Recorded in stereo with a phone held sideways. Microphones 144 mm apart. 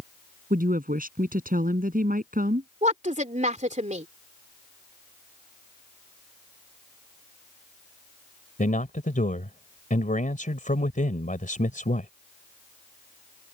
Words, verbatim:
Would you have wished me to tell him that he might come? What does it matter to me? They knocked at the door, and were answered from within by the smith's wife.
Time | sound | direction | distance
0.5 | a woman speaking | 75° right (ahead or behind) | ?
2.8 | a woman speaking | 55° right (ahead or behind) | ?
8.6 | a man speaking | 65° left (ahead or behind) | ?